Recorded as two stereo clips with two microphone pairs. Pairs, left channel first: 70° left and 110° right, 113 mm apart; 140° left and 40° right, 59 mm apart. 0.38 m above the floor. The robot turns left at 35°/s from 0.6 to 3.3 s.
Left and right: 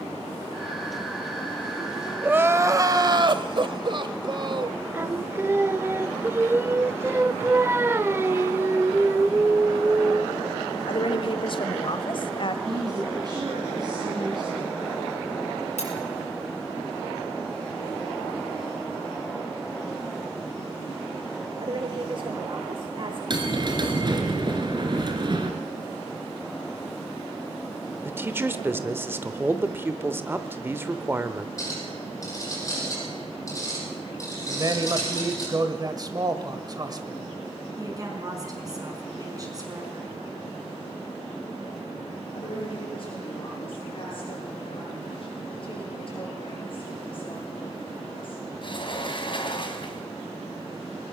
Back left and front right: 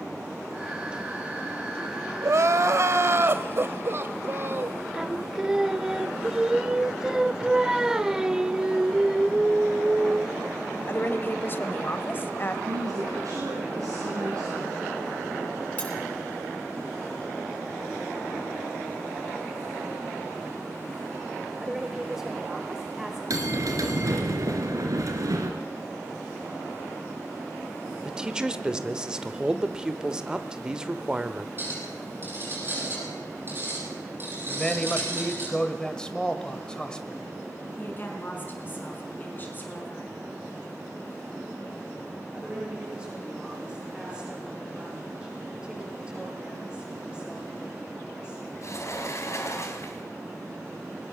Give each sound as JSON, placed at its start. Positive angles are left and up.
{"t": 2.2, "sound": "crying", "azimuth_deg": -40, "distance_m": 1.1}
{"t": 4.9, "sound": "singing", "azimuth_deg": -105, "distance_m": 0.6}
{"t": 10.9, "sound": "a woman speaking", "azimuth_deg": 95, "distance_m": 1.4}
{"t": 12.7, "sound": "a woman speaking", "azimuth_deg": -60, "distance_m": 4.0}
{"t": 15.8, "sound": "cutlery clinking", "azimuth_deg": 70, "distance_m": 5.5}
{"t": 21.6, "sound": "a woman speaking", "azimuth_deg": -120, "distance_m": 1.2}
{"t": 23.3, "sound": "a bell", "azimuth_deg": -65, "distance_m": 3.0}
{"t": 28.1, "sound": "a man speaking", "azimuth_deg": -90, "distance_m": 1.1}
{"t": 31.6, "sound": "a clink", "azimuth_deg": 10, "distance_m": 8.0}
{"t": 34.5, "sound": "a man speaking", "azimuth_deg": -150, "distance_m": 1.7}
{"t": 37.8, "sound": "a woman speaking", "azimuth_deg": -165, "distance_m": 5.0}
{"t": 42.3, "sound": "a woman speaking", "azimuth_deg": 30, "distance_m": 7.5}
{"t": 48.6, "sound": "a sliding door", "azimuth_deg": 110, "distance_m": 2.5}